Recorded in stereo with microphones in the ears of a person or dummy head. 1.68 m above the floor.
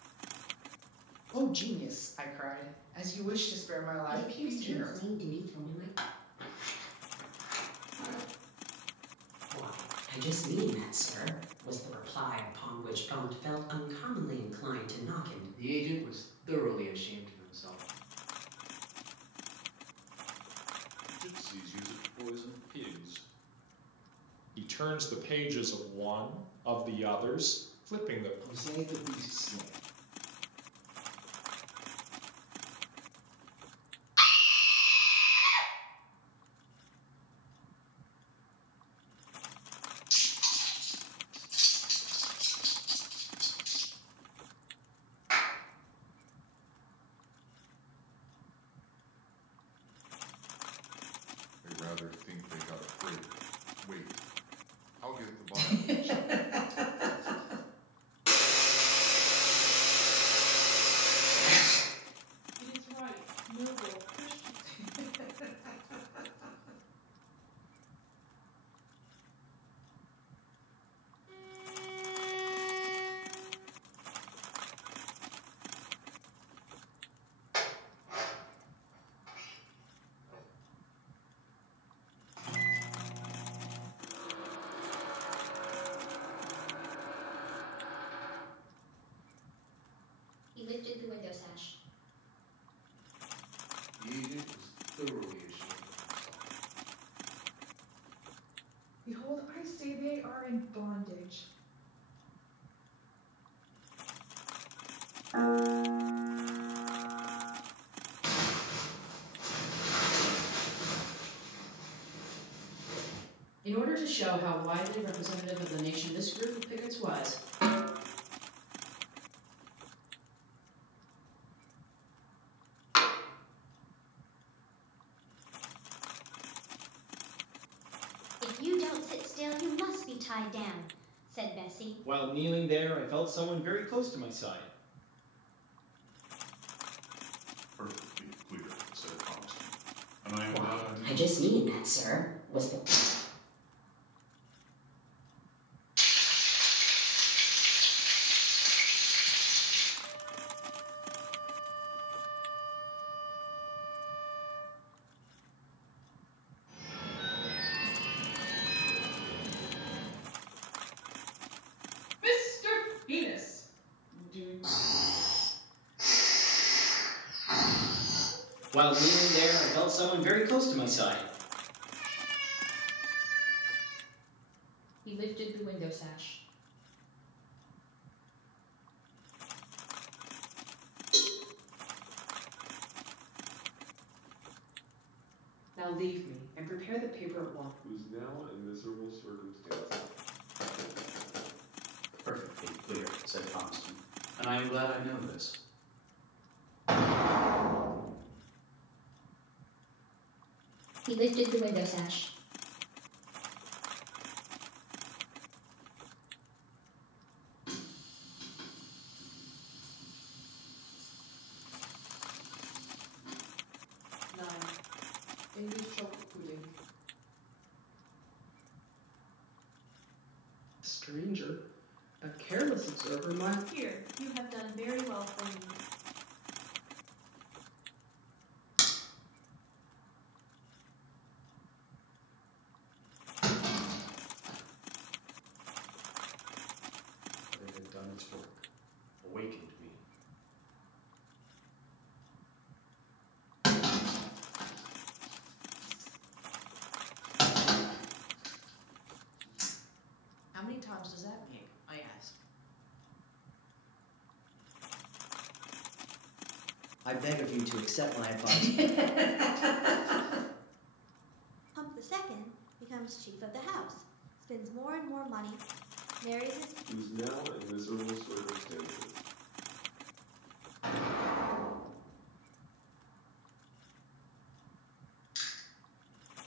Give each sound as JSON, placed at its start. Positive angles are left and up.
{"t": 1.3, "sound": "a man speaking", "side_deg": 35, "distance_m": 0.7}
{"t": 4.1, "sound": "a woman speaking", "side_deg": 40, "distance_m": 1.7}
{"t": 6.0, "sound": "scissors", "side_deg": 75, "distance_m": 1.0}
{"t": 8.0, "sound": "a sliding door", "side_deg": -5, "distance_m": 1.4}
{"t": 9.5, "sound": "a woman speaking", "side_deg": -65, "distance_m": 1.6}
{"t": 15.6, "sound": "a man speaking", "side_deg": -60, "distance_m": 1.3}
{"t": 21.1, "sound": "a man speaking", "side_deg": -70, "distance_m": 0.6}
{"t": 24.6, "sound": "a man speaking", "side_deg": -60, "distance_m": 0.6}
{"t": 28.4, "sound": "a man speaking", "side_deg": -40, "distance_m": 2.0}
{"t": 34.2, "sound": "a scream", "side_deg": 15, "distance_m": 0.6}
{"t": 40.1, "sound": "chewing", "side_deg": 35, "distance_m": 1.9}
{"t": 45.3, "sound": "a clap", "side_deg": -50, "distance_m": 1.4}
{"t": 51.6, "sound": "a man speaking", "side_deg": -10, "distance_m": 0.5}
{"t": 55.5, "sound": "a giggle", "side_deg": -20, "distance_m": 1.3}
{"t": 58.3, "sound": "a buzzer", "side_deg": 35, "distance_m": 0.6}
{"t": 62.6, "sound": "a woman speaking", "side_deg": 40, "distance_m": 0.9}
{"t": 64.6, "sound": "a giggle", "side_deg": 15, "distance_m": 1.1}
{"t": 71.3, "sound": "a violin", "side_deg": -40, "distance_m": 2.0}
{"t": 77.5, "sound": "a clink", "side_deg": -25, "distance_m": 1.3}
{"t": 82.4, "sound": "a microwave", "side_deg": -25, "distance_m": 0.5}
{"t": 84.0, "sound": "a squeak", "side_deg": 55, "distance_m": 1.3}
{"t": 90.5, "sound": "a woman speaking", "side_deg": -35, "distance_m": 1.8}
{"t": 94.0, "sound": "a man speaking", "side_deg": -40, "distance_m": 1.5}
{"t": 99.0, "sound": "a woman speaking", "side_deg": -40, "distance_m": 2.0}
{"t": 105.3, "sound": "a piano", "side_deg": -25, "distance_m": 1.8}
{"t": 108.2, "sound": "tearing paper", "side_deg": 20, "distance_m": 0.6}
{"t": 113.6, "sound": "a woman speaking", "side_deg": -45, "distance_m": 1.9}
{"t": 117.6, "sound": "a snare drum", "side_deg": -30, "distance_m": 1.7}
{"t": 123.0, "sound": "tapping", "side_deg": 85, "distance_m": 0.5}
{"t": 128.4, "sound": "a woman speaking", "side_deg": 0, "distance_m": 0.7}
{"t": 132.1, "sound": "a man speaking", "side_deg": -45, "distance_m": 0.6}
{"t": 137.8, "sound": "a man speaking", "side_deg": 0, "distance_m": 1.2}
{"t": 140.5, "sound": "a woman speaking", "side_deg": -70, "distance_m": 1.5}
{"t": 142.9, "sound": "a whoosh", "side_deg": 55, "distance_m": 0.6}
{"t": 146.0, "sound": "frying", "side_deg": -55, "distance_m": 1.8}
{"t": 150.0, "sound": "a flute", "side_deg": 60, "distance_m": 1.1}
{"t": 156.7, "sound": "a phone ringing", "side_deg": 5, "distance_m": 1.6}
{"t": 162.2, "sound": "a shout", "side_deg": 45, "distance_m": 1.8}
{"t": 164.6, "sound": "snoring", "side_deg": 20, "distance_m": 1.0}
{"t": 168.7, "sound": "a man speaking", "side_deg": -55, "distance_m": 1.3}
{"t": 171.9, "sound": "a cat meowing", "side_deg": -55, "distance_m": 1.9}
{"t": 175.1, "sound": "a woman speaking", "side_deg": 15, "distance_m": 0.5}
{"t": 181.1, "sound": "a cowbell", "side_deg": -35, "distance_m": 1.4}
{"t": 185.8, "sound": "a woman speaking", "side_deg": -35, "distance_m": 1.3}
{"t": 187.8, "sound": "a man speaking", "side_deg": 0, "distance_m": 1.1}
{"t": 189.7, "sound": "knocking", "side_deg": 55, "distance_m": 0.5}
{"t": 192.2, "sound": "a man speaking", "side_deg": -40, "distance_m": 1.9}
{"t": 196.9, "sound": "an explosion", "side_deg": -15, "distance_m": 0.7}
{"t": 201.1, "sound": "a woman speaking", "side_deg": -45, "distance_m": 0.6}
{"t": 207.7, "sound": "a running tap", "side_deg": 30, "distance_m": 1.3}
{"t": 214.3, "sound": "a woman speaking", "side_deg": -55, "distance_m": 1.3}
{"t": 220.8, "sound": "a woman speaking", "side_deg": -40, "distance_m": 0.7}
{"t": 223.7, "sound": "a woman speaking", "side_deg": -5, "distance_m": 0.5}
{"t": 228.8, "sound": "a crack", "side_deg": 70, "distance_m": 0.6}
{"t": 233.4, "sound": "a clunk", "side_deg": -35, "distance_m": 1.9}
{"t": 237.5, "sound": "a man speaking", "side_deg": -60, "distance_m": 1.0}
{"t": 243.6, "sound": "a clunk", "side_deg": 5, "distance_m": 1.3}
{"t": 250.5, "sound": "a woman speaking", "side_deg": 80, "distance_m": 0.6}
{"t": 257.1, "sound": "a man speaking", "side_deg": 45, "distance_m": 0.5}
{"t": 258.4, "sound": "a giggle", "side_deg": -40, "distance_m": 1.9}
{"t": 261.8, "sound": "a woman speaking", "side_deg": -65, "distance_m": 0.6}
{"t": 266.9, "sound": "a man speaking", "side_deg": 30, "distance_m": 1.2}
{"t": 270.8, "sound": "an explosion", "side_deg": 75, "distance_m": 0.9}
{"t": 275.4, "sound": "chewing", "side_deg": 80, "distance_m": 1.1}